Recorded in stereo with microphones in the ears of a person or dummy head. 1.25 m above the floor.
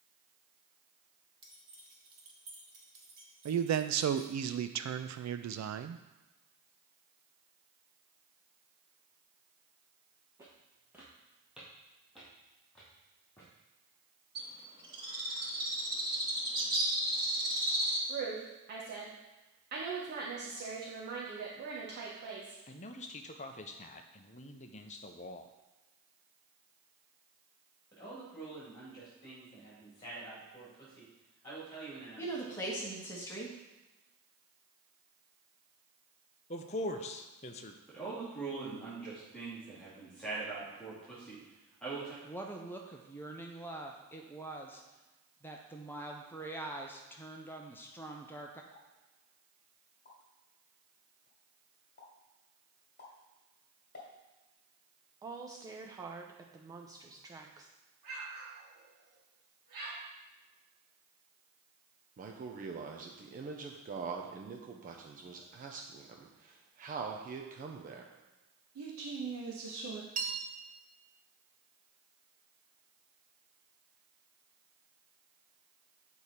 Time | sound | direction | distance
1.4 | keys jangling | 25° right (ahead or behind) | 1.2 m
3.5 | a man speaking | 80° right | 0.5 m
10.4 | footsteps | 10° right (ahead or behind) | 1.4 m
14.3 | a bird | 25° right (ahead or behind) | 1.3 m
18.1 | a woman speaking | 45° right (ahead or behind) | 1.3 m
22.7 | a man speaking | 40° left (ahead or behind) | 0.5 m
27.9 | a man speaking | 25° left (ahead or behind) | 2.5 m
32.2 | a woman speaking | 20° left (ahead or behind) | 1.3 m
36.5 | a man speaking | 35° left (ahead or behind) | 0.5 m
37.9 | a man speaking | 10° left (ahead or behind) | 2.5 m
42.2 | a woman speaking | 15° left (ahead or behind) | 0.6 m
48.7 | a pop | 50° left (ahead or behind) | 1.5 m
55.2 | a woman speaking | 15° right (ahead or behind) | 0.8 m
58.0 | an explosion | 50° right (ahead or behind) | 3 m
62.2 | a man speaking | 35° right (ahead or behind) | 0.8 m
68.8 | a woman speaking | 75° right (ahead or behind) | 0.9 m
70.2 | a bell | 35° right (ahead or behind) | 0.5 m